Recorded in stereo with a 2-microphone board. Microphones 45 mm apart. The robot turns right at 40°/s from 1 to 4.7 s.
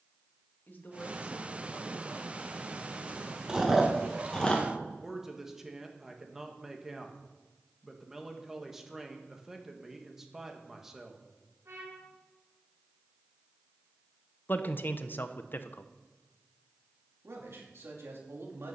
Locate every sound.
0.7 s a woman speaking: 50° left (ahead or behind), 1.8 m; by 3.4 s 35° left (ahead or behind), 1.8 m
3.5 s chewing: 15° right (ahead or behind), 1.5 m; by 4.7 s 30° left (ahead or behind), 1.5 m
4.9 s a man speaking: 10° right (ahead or behind), 1.4 m
11.7 s a trumpet: 75° right (ahead or behind), 4 m
14.5 s a man speaking: 50° left (ahead or behind), 0.7 m
17.2 s a man speaking: 70° right (ahead or behind), 2.5 m